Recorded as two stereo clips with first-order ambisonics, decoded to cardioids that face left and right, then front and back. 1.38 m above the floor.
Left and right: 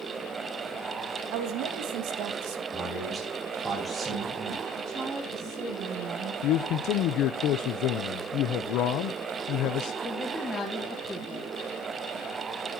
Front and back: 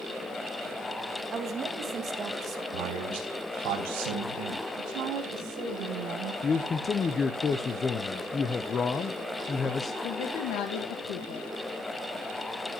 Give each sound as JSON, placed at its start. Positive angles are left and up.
{"t": 1.3, "sound": "a woman speaking", "azimuth_deg": -115, "distance_m": 2.0}
{"t": 2.7, "sound": "a man speaking", "azimuth_deg": -165, "distance_m": 8.0}
{"t": 4.8, "sound": "a woman speaking", "azimuth_deg": -140, "distance_m": 9.5}
{"t": 6.4, "sound": "a man speaking", "azimuth_deg": 60, "distance_m": 0.8}
{"t": 10.0, "sound": "a woman speaking", "azimuth_deg": 10, "distance_m": 1.7}